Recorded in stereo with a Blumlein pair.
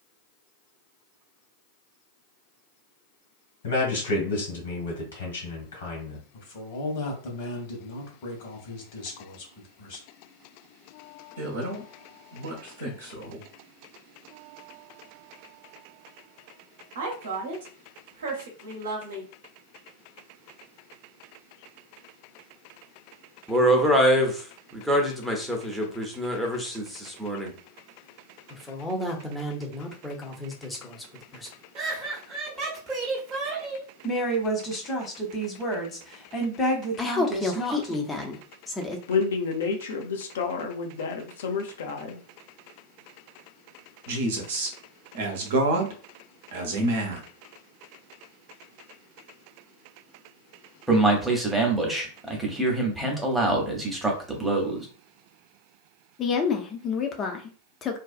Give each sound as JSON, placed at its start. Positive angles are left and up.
{"t": 3.6, "sound": "a man speaking", "azimuth_deg": 65, "distance_m": 1.5}
{"t": 6.3, "sound": "a man speaking", "azimuth_deg": 50, "distance_m": 1.2}
{"t": 11.4, "sound": "a man speaking", "azimuth_deg": -65, "distance_m": 0.8}
{"t": 16.9, "sound": "a woman speaking", "azimuth_deg": -65, "distance_m": 0.9}
{"t": 23.5, "sound": "a man speaking", "azimuth_deg": -5, "distance_m": 0.8}
{"t": 28.5, "sound": "a man speaking", "azimuth_deg": 5, "distance_m": 0.7}
{"t": 31.8, "sound": "laughter", "azimuth_deg": -20, "distance_m": 0.8}
{"t": 34.0, "sound": "a woman speaking", "azimuth_deg": 20, "distance_m": 1.0}
{"t": 37.0, "sound": "a woman speaking", "azimuth_deg": 10, "distance_m": 0.6}
{"t": 39.1, "sound": "a man speaking", "azimuth_deg": 60, "distance_m": 0.7}
{"t": 44.1, "sound": "a man speaking", "azimuth_deg": -55, "distance_m": 0.8}
{"t": 50.9, "sound": "a man speaking", "azimuth_deg": -5, "distance_m": 0.9}
{"t": 56.2, "sound": "a woman speaking", "azimuth_deg": 25, "distance_m": 0.6}